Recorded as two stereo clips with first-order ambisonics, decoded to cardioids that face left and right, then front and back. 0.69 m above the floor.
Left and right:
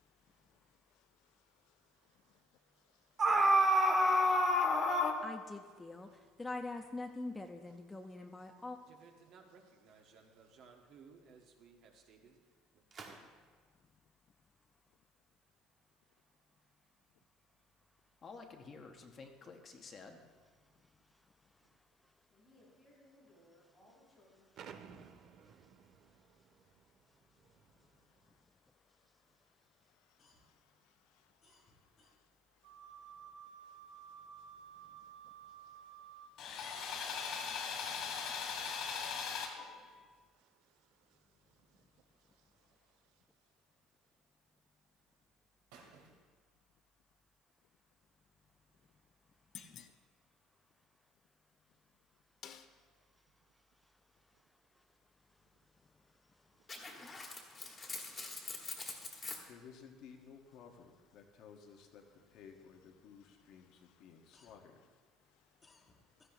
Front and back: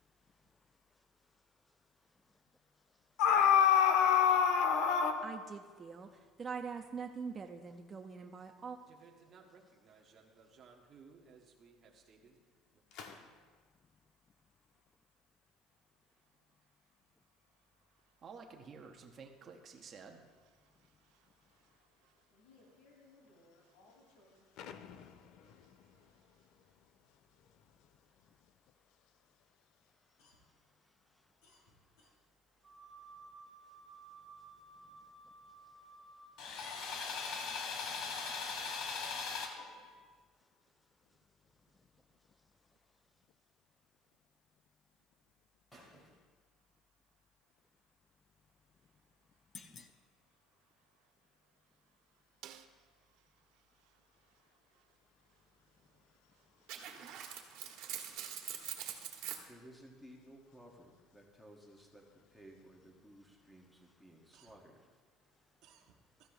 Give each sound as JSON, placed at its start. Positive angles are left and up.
{"t": 3.2, "sound": "a scream", "azimuth_deg": -25, "distance_m": 1.5}
{"t": 5.2, "sound": "a woman speaking", "azimuth_deg": 155, "distance_m": 0.6}
{"t": 8.9, "sound": "a man speaking", "azimuth_deg": -125, "distance_m": 1.5}
{"t": 12.9, "sound": "a gunshot", "azimuth_deg": -30, "distance_m": 1.2}
{"t": 18.2, "sound": "a man speaking", "azimuth_deg": 140, "distance_m": 1.0}
{"t": 22.3, "sound": "a woman speaking", "azimuth_deg": 10, "distance_m": 4.5}
{"t": 24.6, "sound": "an explosion", "azimuth_deg": -40, "distance_m": 0.7}
{"t": 30.2, "sound": "a cough", "azimuth_deg": 15, "distance_m": 5.0}
{"t": 32.6, "sound": "a flute", "azimuth_deg": -110, "distance_m": 4.0}
{"t": 36.4, "sound": "sawing", "azimuth_deg": 45, "distance_m": 1.8}
{"t": 39.6, "sound": "a piano", "azimuth_deg": 50, "distance_m": 1.8}
{"t": 45.7, "sound": "a squeak", "azimuth_deg": -80, "distance_m": 2.0}
{"t": 49.5, "sound": "a clunk", "azimuth_deg": 55, "distance_m": 0.7}
{"t": 52.4, "sound": "a snare drum", "azimuth_deg": 140, "distance_m": 0.7}
{"t": 56.7, "sound": "a zipper", "azimuth_deg": 160, "distance_m": 1.5}
{"t": 59.5, "sound": "a man speaking", "azimuth_deg": 90, "distance_m": 1.4}
{"t": 64.3, "sound": "a cough", "azimuth_deg": 160, "distance_m": 1.0}